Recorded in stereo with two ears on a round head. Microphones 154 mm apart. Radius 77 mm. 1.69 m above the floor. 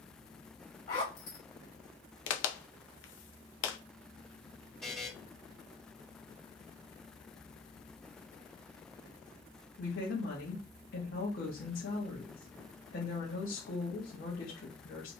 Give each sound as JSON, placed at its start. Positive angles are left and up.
{"t": 0.9, "sound": "a zipper", "side_deg": 45, "distance_m": 1.9}
{"t": 2.3, "sound": "a crack", "side_deg": 75, "distance_m": 0.5}
{"t": 4.8, "sound": "a buzzer", "side_deg": 5, "distance_m": 1.6}
{"t": 9.8, "sound": "a woman speaking", "side_deg": 55, "distance_m": 0.9}